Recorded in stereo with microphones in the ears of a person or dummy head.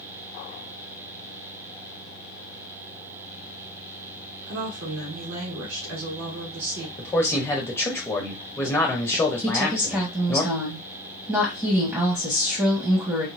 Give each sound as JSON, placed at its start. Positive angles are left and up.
{"t": 4.5, "sound": "a woman speaking", "side_deg": -70, "distance_m": 1.3}
{"t": 7.0, "sound": "a man speaking", "side_deg": 10, "distance_m": 1.0}
{"t": 9.4, "sound": "a woman speaking", "side_deg": -10, "distance_m": 1.1}